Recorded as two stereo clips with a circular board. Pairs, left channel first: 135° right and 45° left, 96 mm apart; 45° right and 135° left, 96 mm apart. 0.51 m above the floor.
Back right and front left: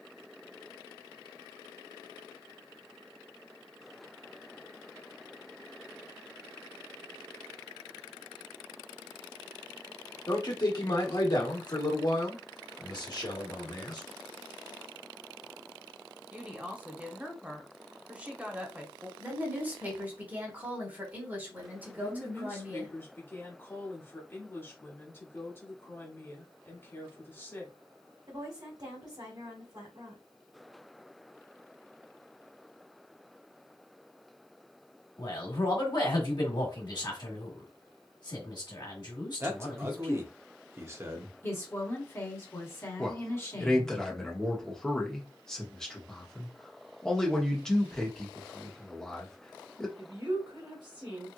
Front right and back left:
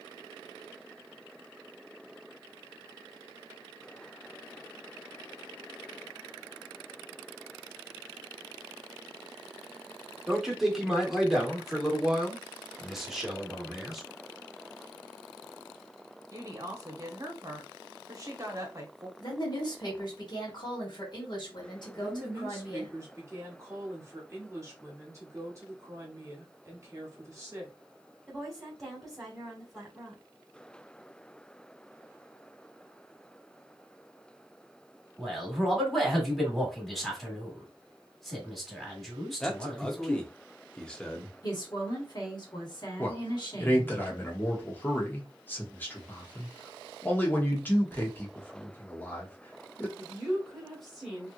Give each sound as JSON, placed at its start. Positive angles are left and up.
{"t": 10.3, "sound": "a man speaking", "azimuth_deg": -140, "distance_m": 1.2}
{"t": 16.3, "sound": "a woman speaking", "azimuth_deg": 115, "distance_m": 1.0}
{"t": 19.2, "sound": "a woman speaking", "azimuth_deg": -25, "distance_m": 1.6}
{"t": 21.9, "sound": "a woman speaking", "azimuth_deg": 175, "distance_m": 1.4}
{"t": 28.3, "sound": "a woman speaking", "azimuth_deg": 40, "distance_m": 1.7}
{"t": 35.2, "sound": "a man speaking", "azimuth_deg": -135, "distance_m": 1.5}
{"t": 39.4, "sound": "a man speaking", "azimuth_deg": 25, "distance_m": 0.7}
{"t": 41.4, "sound": "a woman speaking", "azimuth_deg": -75, "distance_m": 1.5}
{"t": 43.0, "sound": "a man speaking", "azimuth_deg": -60, "distance_m": 1.0}
{"t": 50.0, "sound": "a woman speaking", "azimuth_deg": 45, "distance_m": 1.7}